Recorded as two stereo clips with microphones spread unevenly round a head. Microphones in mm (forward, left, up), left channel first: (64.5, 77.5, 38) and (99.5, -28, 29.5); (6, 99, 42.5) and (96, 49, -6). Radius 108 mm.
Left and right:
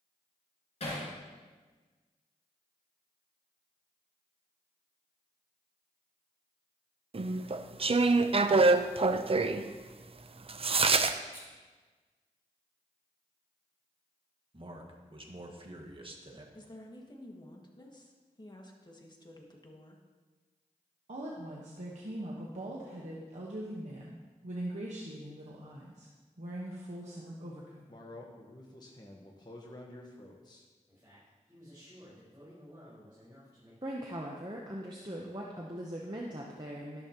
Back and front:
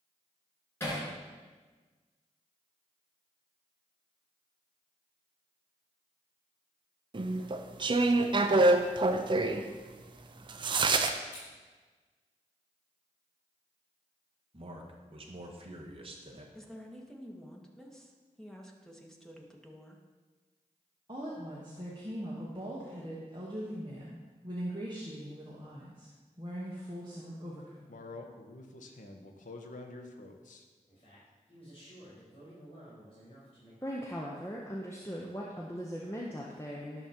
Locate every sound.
0.8 s hammering: 90° left, 4.5 m
7.1 s chewing: 40° right, 0.6 m
11.3 s scissors: straight behind, 5 m
14.5 s a man speaking: 35° right, 1.7 m
16.6 s a woman speaking: 60° left, 1.9 m
21.1 s a woman speaking: 80° right, 1.2 m
27.9 s a man speaking: 165° left, 1.0 m
30.9 s a man speaking: 145° right, 4 m
33.8 s a woman speaking: 120° right, 0.7 m